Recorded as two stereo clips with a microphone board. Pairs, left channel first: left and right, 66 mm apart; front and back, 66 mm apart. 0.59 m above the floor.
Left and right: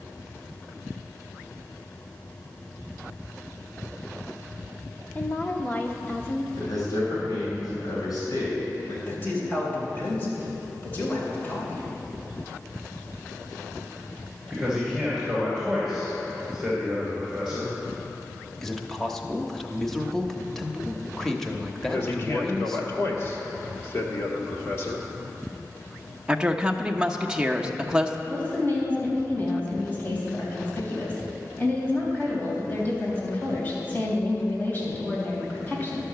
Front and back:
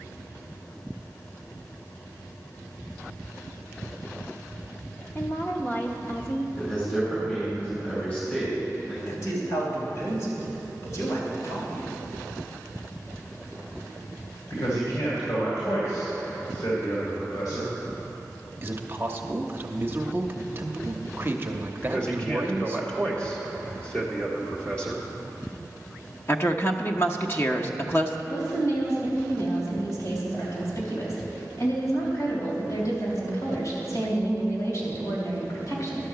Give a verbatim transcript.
And now life hasn't. It has different meanings in every state. Did elements do have a copy? Because he can't go out twice, said the other professor. Is it possible that a miserable, contemptible creature like that... Because he can't go out twice, said the other professor. After a company of musketeers, a close... Both the males and females in these cases are conspicuous, and it is not credible that their difference in color should stand in any relation to ordinary protection.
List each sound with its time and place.
5.2 s a woman speaking: 40° left, 0.8 m
6.5 s a man speaking: 70° left, 3.5 m
9.1 s a man speaking: 30° left, 3 m
14.5 s a man speaking: 5° right, 2.5 m
18.6 s a man speaking: 170° left, 0.8 m
21.8 s a man speaking: 65° left, 1.9 m
26.3 s a woman speaking: 20° right, 0.7 m
28.3 s a woman speaking: 30° left, 3 m